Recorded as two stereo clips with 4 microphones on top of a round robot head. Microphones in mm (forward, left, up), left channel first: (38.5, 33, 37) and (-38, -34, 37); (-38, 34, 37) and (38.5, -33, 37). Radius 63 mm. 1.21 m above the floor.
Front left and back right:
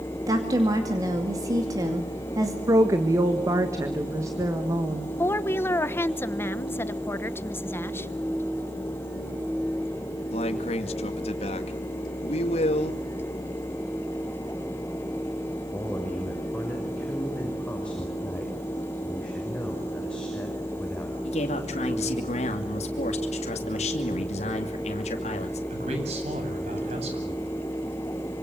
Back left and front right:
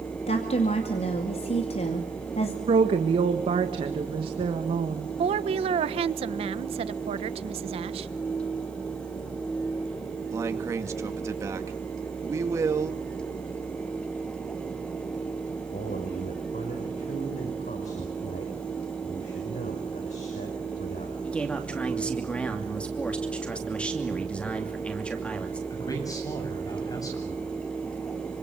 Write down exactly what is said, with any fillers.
Doctor Martineau received him as... Brogan, the old bartender, was there alone. Four-wheeler or hansom, ma'am, said a porter to Missus Ashe. Lion Cranes trumpeted back. We will... He gave up trying to see the ground and was forced to trust the machinery designed for amateur pilots. A great slaughter without vessels.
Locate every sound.
0.3 s a woman speaking: 165° left, 2.5 m
2.7 s a woman speaking: 80° right, 1.7 m
5.2 s a woman speaking: 25° right, 1.3 m
10.3 s a man speaking: 20° left, 2.5 m
15.7 s a man speaking: 125° left, 5.5 m
21.2 s a man speaking: 60° left, 2.5 m
25.7 s a man speaking: 165° right, 9 m